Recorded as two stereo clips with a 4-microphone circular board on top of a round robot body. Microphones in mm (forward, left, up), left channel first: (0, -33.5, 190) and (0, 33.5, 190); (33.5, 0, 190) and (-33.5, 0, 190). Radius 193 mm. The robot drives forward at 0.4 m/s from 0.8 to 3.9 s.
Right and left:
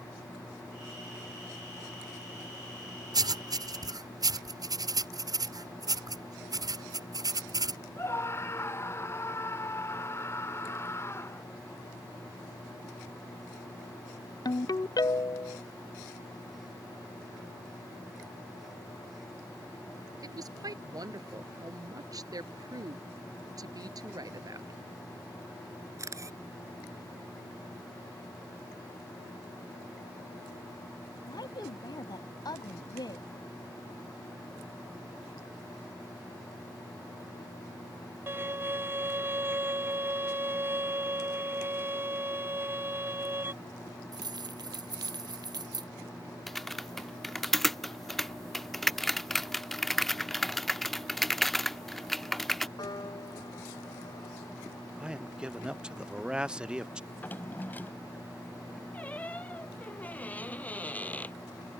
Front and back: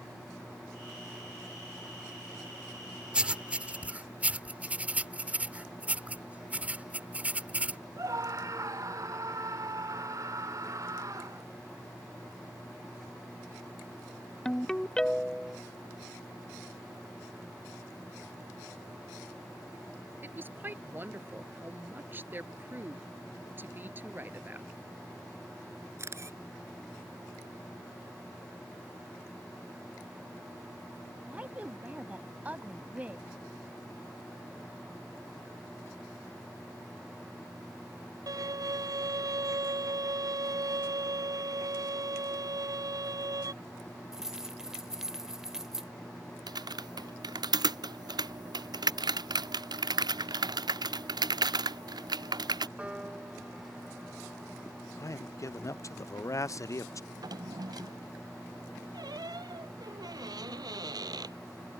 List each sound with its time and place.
3.1 s writing: 105° left; by 7.8 s 110° left
8.0 s a scream: 140° right
14.4 s a ringtone: 80° right
20.2 s a woman speaking: 120° left
26.0 s a camera shutter: 130° left
31.3 s a woman speaking: 110° right
38.3 s a violin: 145° left
44.1 s keys jangling: 95° left
46.5 s typing on a keyboard: 175° right
52.8 s a piano: 110° right
55.0 s a man speaking: 15° left
57.1 s a drawer: 155° right
58.9 s a squeak: 160° right